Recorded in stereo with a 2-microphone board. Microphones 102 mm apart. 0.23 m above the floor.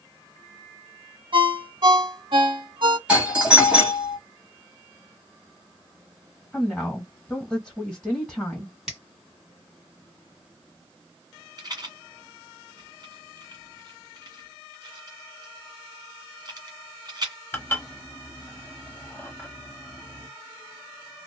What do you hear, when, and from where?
1.3 s a ringtone: 55° right (ahead or behind), 0.8 m
3.1 s a doorbell: 10° right (ahead or behind), 1.7 m
6.5 s a woman speaking: centre (ahead or behind), 1.5 m
8.9 s a finger snap: centre (ahead or behind), 1.9 m
11.6 s a rattle: 40° right (ahead or behind), 1.6 m
17.5 s dishes clattering: 20° left (ahead or behind), 0.7 m